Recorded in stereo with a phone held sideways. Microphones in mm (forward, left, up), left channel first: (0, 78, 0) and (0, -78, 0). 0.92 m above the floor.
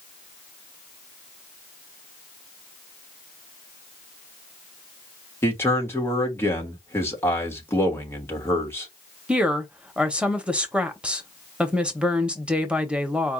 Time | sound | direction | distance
5.4 | a man speaking | 15° left (ahead or behind) | 1.5 m
9.3 | a woman speaking | 5° right (ahead or behind) | 0.9 m